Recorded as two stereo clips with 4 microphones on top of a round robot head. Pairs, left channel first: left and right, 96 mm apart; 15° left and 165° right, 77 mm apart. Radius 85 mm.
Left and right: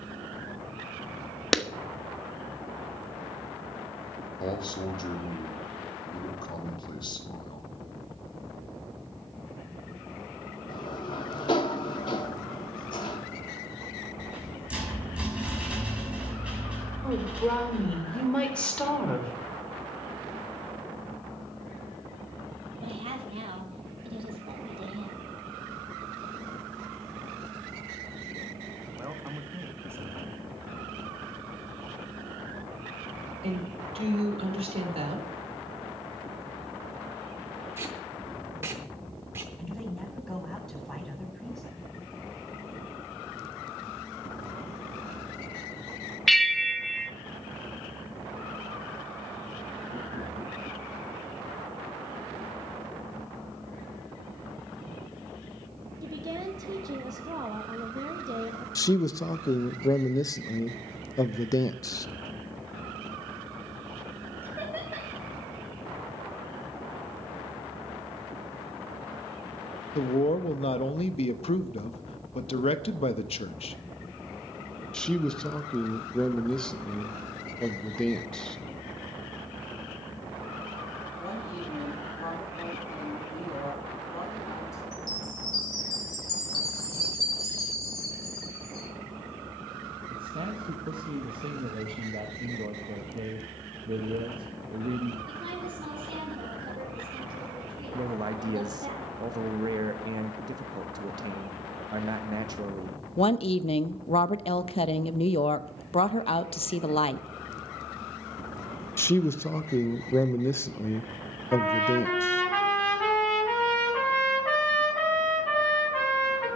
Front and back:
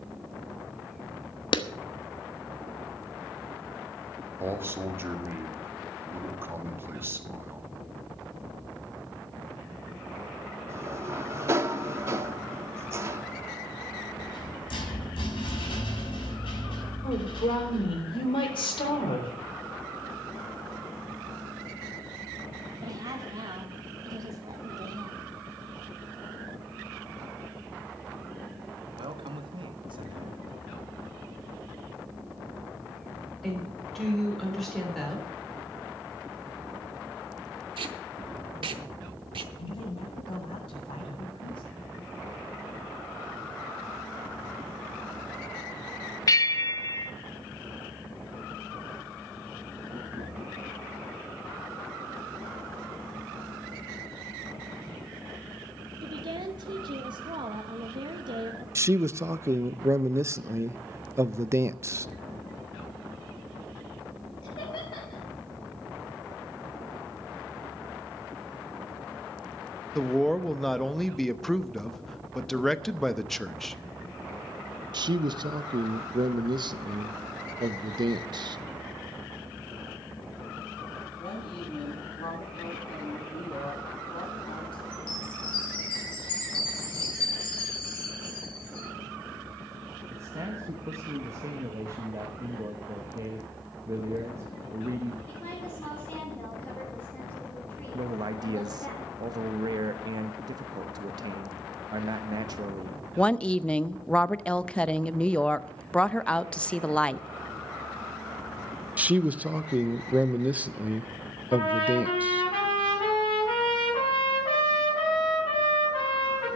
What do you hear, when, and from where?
1.5 s a clap: straight ahead, 1.1 m
4.4 s a man speaking: 135° left, 1.6 m
10.7 s a sliding door: 145° left, 0.5 m
14.2 s a rattle: 10° right, 6.5 m
17.0 s a woman speaking: 10° left, 4 m
22.8 s a woman speaking: 120° right, 3 m
29.0 s a man speaking: 155° right, 1.5 m
33.4 s a woman speaking: 75° right, 4 m
37.8 s tape being pulled: 160° right, 0.6 m
39.6 s a man speaking: 5° left, 8.5 m
46.3 s a bell: straight ahead, 0.9 m
49.9 s knocking: 85° right, 6 m
56.0 s a woman speaking: 145° right, 0.9 m
58.8 s a man speaking: 140° left, 0.5 m
64.4 s laughter: 20° right, 5.5 m
70.0 s a man speaking: 100° left, 0.9 m
74.9 s a man speaking: 170° left, 0.6 m
81.2 s a woman speaking: 30° left, 7.5 m
84.9 s a chime: 5° left, 6.5 m
90.1 s a man speaking: 115° right, 1.1 m
95.3 s a woman speaking: 55° right, 3.5 m
97.9 s a man speaking: 135° right, 1.0 m
103.2 s a woman speaking: 90° left, 0.6 m
109.0 s a man speaking: 135° left, 0.6 m
111.5 s a trumpet: 15° left, 5.5 m